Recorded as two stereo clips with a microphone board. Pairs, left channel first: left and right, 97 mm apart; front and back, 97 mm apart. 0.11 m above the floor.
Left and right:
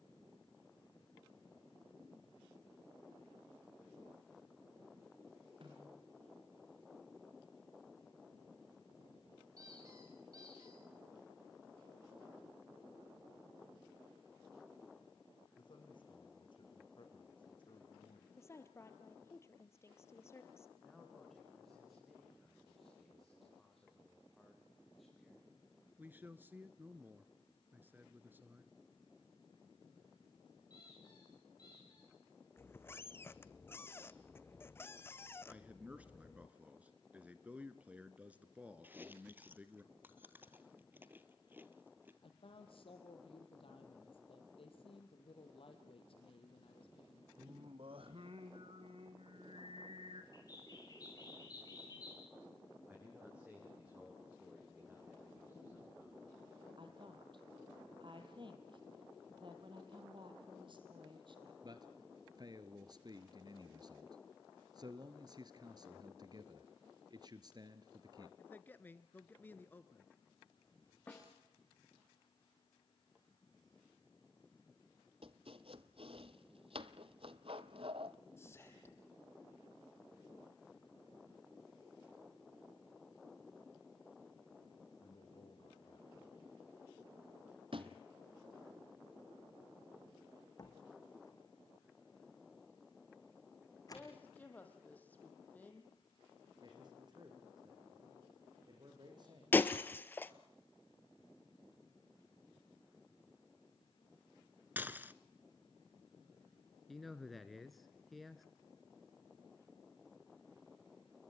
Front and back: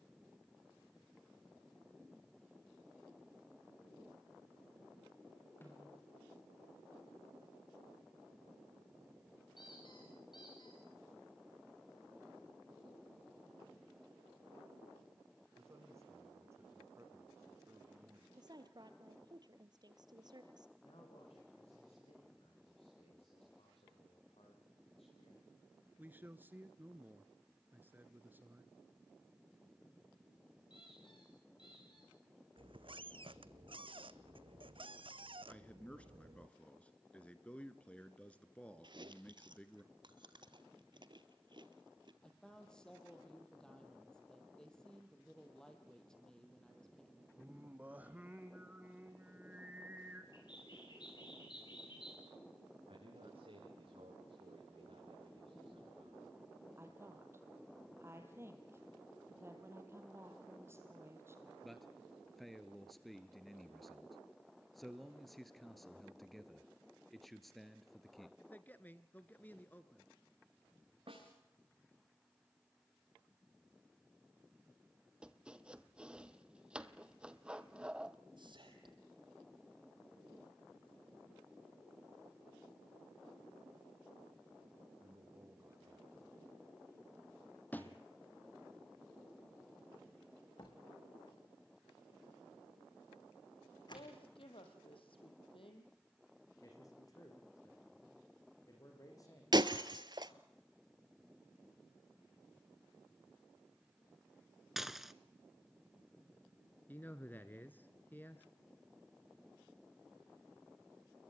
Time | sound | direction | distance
5.6 | a snare drum | 65° right | 7.5 m
9.6 | a squeak | 40° right | 6.5 m
15.6 | a man speaking | 120° left | 6.5 m
18.4 | a woman speaking | 145° left | 2 m
20.8 | a man speaking | straight ahead | 9.5 m
26.0 | a man speaking | 135° right | 1.1 m
30.7 | a squeak | 40° left | 7.5 m
32.6 | a squeak | 155° left | 0.8 m
35.5 | a man speaking | 45° right | 1.7 m
38.8 | chewing | 155° right | 1.3 m
42.2 | a woman speaking | 85° left | 4 m
47.4 | singing | 105° right | 2 m
50.3 | a bird | 40° left | 6 m
52.9 | a man speaking | 170° right | 5.5 m
56.8 | a woman speaking | 115° right | 3.5 m
61.6 | a man speaking | 85° right | 1.7 m
68.4 | a man speaking | 50° left | 1.2 m
71.1 | a snare drum | 165° left | 7 m
75.2 | chopping | 100° right | 0.9 m
78.4 | whispering | 150° left | 4 m
85.0 | a man speaking | 125° left | 4.5 m
87.7 | a thud | 70° right | 1.6 m
90.6 | a door slam | 40° left | 4 m
93.9 | a woman speaking | 15° left | 4.5 m
96.6 | a man speaking | 50° right | 6.5 m
99.5 | breaking glass | 155° left | 1.0 m
104.8 | dishes clattering | 100° right | 0.8 m
106.9 | a man speaking | straight ahead | 1.1 m